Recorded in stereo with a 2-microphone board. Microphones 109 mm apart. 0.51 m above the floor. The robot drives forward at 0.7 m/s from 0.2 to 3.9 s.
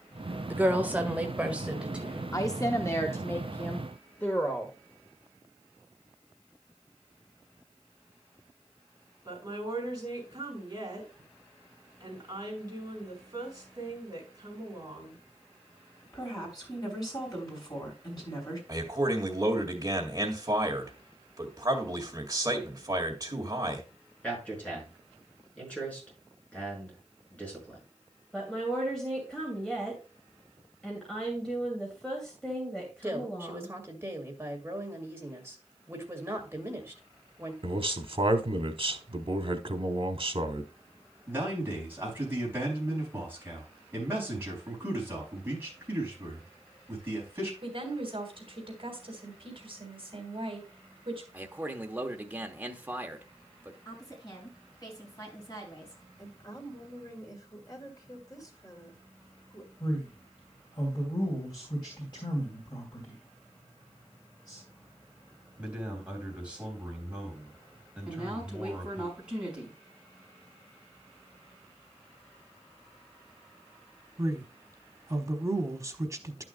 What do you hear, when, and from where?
0.5 s a woman speaking: 15° right (ahead or behind), 1.4 m; by 2.2 s 10° right (ahead or behind), 2.5 m
2.3 s a woman speaking: 30° left (ahead or behind), 0.7 m; by 4.7 s 15° left (ahead or behind), 1.3 m
9.2 s a woman speaking: 35° right (ahead or behind), 4.5 m
16.1 s a woman speaking: 35° left (ahead or behind), 5 m
18.7 s a man speaking: 30° right (ahead or behind), 2.0 m
24.2 s a man speaking: 10° left (ahead or behind), 6 m
28.3 s a woman speaking: 5° left (ahead or behind), 2.5 m
33.0 s a woman speaking: 20° right (ahead or behind), 2 m
37.6 s a man speaking: 55° right (ahead or behind), 1.1 m
41.3 s a man speaking: 20° right (ahead or behind), 5 m
47.6 s a woman speaking: 45° right (ahead or behind), 3.5 m
51.3 s a man speaking: 15° right (ahead or behind), 1.1 m
53.9 s a woman speaking: 35° left (ahead or behind), 4 m
56.2 s a woman speaking: 35° left (ahead or behind), 2.5 m
59.8 s a man speaking: 40° left (ahead or behind), 2.5 m
65.6 s a man speaking: 10° right (ahead or behind), 3.5 m
68.0 s a woman speaking: 10° right (ahead or behind), 6.5 m
74.2 s a man speaking: 25° right (ahead or behind), 1.0 m